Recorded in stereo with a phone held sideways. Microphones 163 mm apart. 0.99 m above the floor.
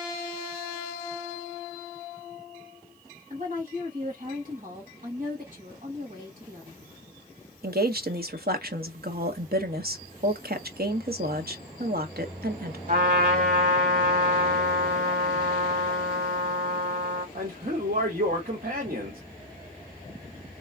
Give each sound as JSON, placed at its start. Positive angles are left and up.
{"t": 3.3, "sound": "a woman speaking", "side_deg": -55, "distance_m": 1.8}
{"t": 7.6, "sound": "a woman speaking", "side_deg": -70, "distance_m": 0.8}
{"t": 12.9, "sound": "a trumpet", "side_deg": -60, "distance_m": 1.9}
{"t": 17.4, "sound": "a man speaking", "side_deg": -60, "distance_m": 1.1}